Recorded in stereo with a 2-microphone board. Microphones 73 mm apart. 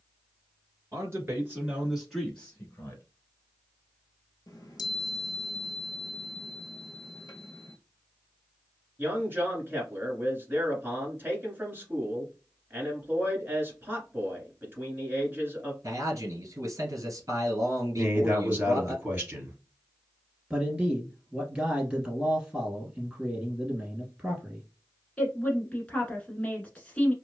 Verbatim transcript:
Our debates are now in the streets, he cried. Young John Kepler was thereupon taken from school and employed as potboy between the ages of Diogenes, who was sent as a spy long before Nay, that was out of the question. But indeed, what guide did the law follow in creating the domain of property? It wouldn't be proper for the maids to see me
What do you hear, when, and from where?
0.9 s a man speaking: 40° right (ahead or behind), 1.8 m; by 3.0 s 30° left (ahead or behind), 1.7 m
4.5 s a chime: 55° left (ahead or behind), 0.8 m
9.0 s a man speaking: 25° right (ahead or behind), 1.8 m
15.8 s a man speaking: 45° right (ahead or behind), 1.8 m
17.9 s a man speaking: 25° right (ahead or behind), 1.9 m
20.5 s a man speaking: 15° right (ahead or behind), 2 m
25.2 s a woman speaking: 15° left (ahead or behind), 1.0 m